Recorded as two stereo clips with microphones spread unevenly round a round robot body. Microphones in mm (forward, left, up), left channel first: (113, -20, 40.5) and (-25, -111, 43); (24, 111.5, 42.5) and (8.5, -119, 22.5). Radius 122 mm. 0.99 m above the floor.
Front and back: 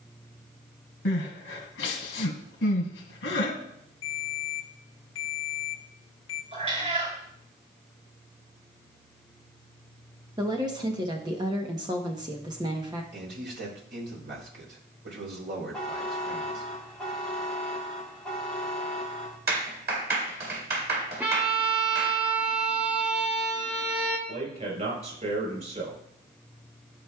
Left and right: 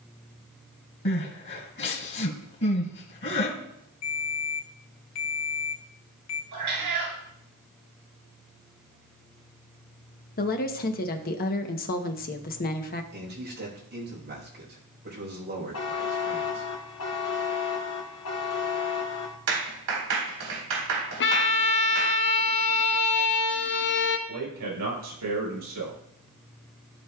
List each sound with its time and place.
1.1 s crying: 50° left, 2 m
4.0 s a ringtone: 65° left, 1.2 m
6.5 s a cat meowing: 100° right, 4 m
10.4 s a woman speaking: 140° left, 0.9 m
13.1 s a man speaking: 145° right, 4 m
15.7 s a buzzer: 120° left, 1.3 m
19.5 s a clap: 125° right, 4 m
21.2 s a violin: 130° left, 0.6 m
24.3 s a man speaking: 100° right, 4.5 m